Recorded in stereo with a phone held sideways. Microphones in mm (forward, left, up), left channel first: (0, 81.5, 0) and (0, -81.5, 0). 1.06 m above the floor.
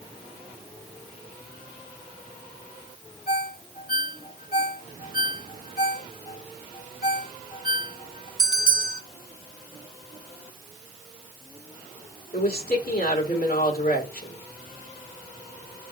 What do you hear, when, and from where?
3.3 s a ringtone: 70° left (ahead or behind), 2 m
8.4 s a bell: 30° left (ahead or behind), 2 m
12.3 s a woman speaking: 65° left (ahead or behind), 3.5 m